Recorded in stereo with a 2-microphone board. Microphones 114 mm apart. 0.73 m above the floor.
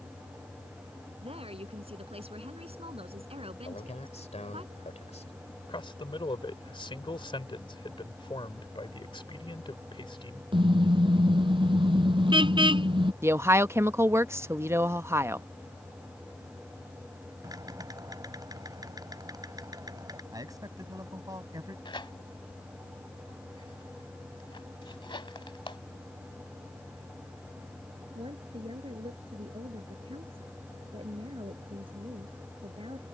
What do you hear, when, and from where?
1.2 s a woman speaking: 60° right (ahead or behind)
3.6 s a man speaking: 75° left (ahead or behind)
5.7 s a man speaking: 50° left (ahead or behind)
10.5 s a car horn: 45° right (ahead or behind)
13.2 s a woman speaking: 25° right (ahead or behind)
17.4 s typing on a keyboard: 35° right (ahead or behind)
20.3 s a man speaking: 35° right (ahead or behind)
21.9 s tearing paper: 45° left (ahead or behind)
28.1 s a woman speaking: 50° right (ahead or behind)